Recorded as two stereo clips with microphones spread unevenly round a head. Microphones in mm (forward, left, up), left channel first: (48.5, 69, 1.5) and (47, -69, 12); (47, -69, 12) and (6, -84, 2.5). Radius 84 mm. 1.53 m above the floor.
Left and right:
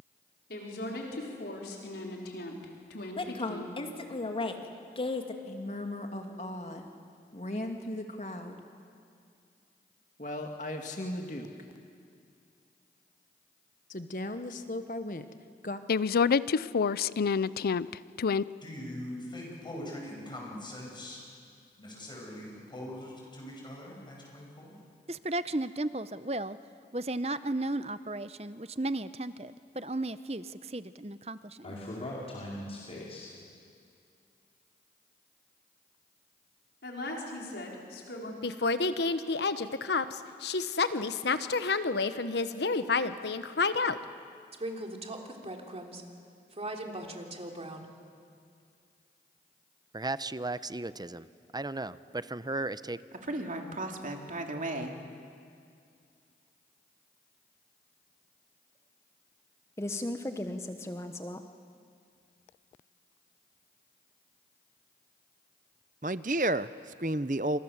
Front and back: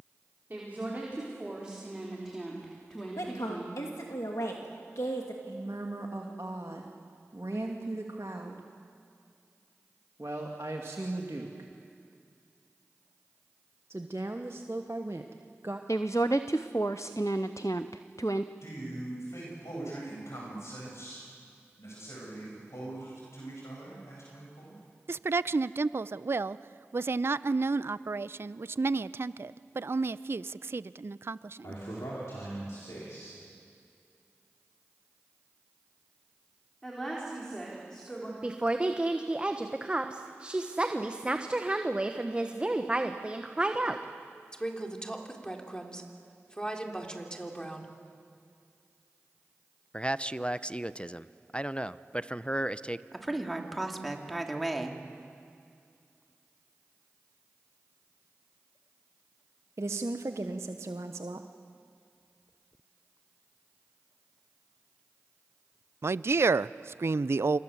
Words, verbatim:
They resorted to force in an attempt to end the Whitcomb, instantly awake, gazed at a murmur of awe, ran through the crowd. Well, I have seen the Duke. So down the slope I went. Got they resorted to force in an attempt to end. Do you think poetry and common sense necessarily opposed to each other, Master Wingfold? This production of Dimples at Will was a not unknown operation which many attempted, but only a few succeeded in accomplishing. I forgot time and space. At last he said, Scribble. Before they gained the edge of the copse, she suddenly snatched her hand away from his very violently and cried out. Sprinkle the top with breadcrumbs, fried in butter until brown. Perhaps she lacks egotism. I don't know, but from her is take a pretty hard prospect either way. It is soon forgiven, said Sir Lancelot. My dear, screamed the old...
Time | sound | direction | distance
0.5 | a woman speaking | 125° left | 5 m
3.2 | a woman speaking | 40° left | 3 m
5.5 | a woman speaking | 145° left | 2 m
10.2 | a man speaking | 140° left | 2 m
13.9 | a woman speaking | 135° left | 1.1 m
15.9 | a woman speaking | 80° left | 0.6 m
18.6 | a man speaking | 30° left | 10 m
25.1 | a woman speaking | 130° right | 0.6 m
31.6 | a man speaking | 45° left | 4.5 m
36.8 | a woman speaking | 105° left | 4.5 m
38.4 | a woman speaking | 115° left | 1.1 m
44.5 | a woman speaking | 45° right | 3.5 m
49.9 | a man speaking | 35° right | 0.7 m
53.1 | a woman speaking | 65° right | 3 m
59.8 | a woman speaking | 165° left | 1.1 m
66.0 | a man speaking | 130° right | 0.5 m